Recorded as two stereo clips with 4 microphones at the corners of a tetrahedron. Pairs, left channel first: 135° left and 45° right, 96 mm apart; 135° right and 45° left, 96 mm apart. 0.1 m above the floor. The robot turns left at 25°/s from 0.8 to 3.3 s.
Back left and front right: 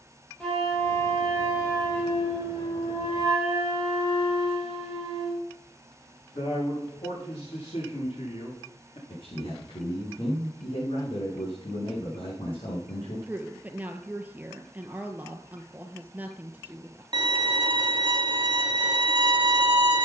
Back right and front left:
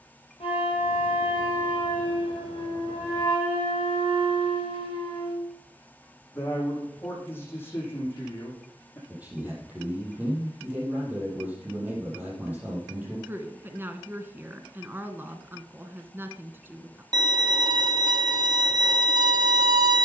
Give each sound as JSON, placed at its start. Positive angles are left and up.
{"t": 0.4, "sound": "a flute", "azimuth_deg": -140, "distance_m": 5.5}
{"t": 6.3, "sound": "a man speaking", "azimuth_deg": 155, "distance_m": 7.5}
{"t": 9.1, "sound": "a man speaking", "azimuth_deg": 120, "distance_m": 5.5}
{"t": 13.3, "sound": "a woman speaking", "azimuth_deg": 5, "distance_m": 1.2}
{"t": 17.1, "sound": "a violin", "azimuth_deg": 0, "distance_m": 0.9}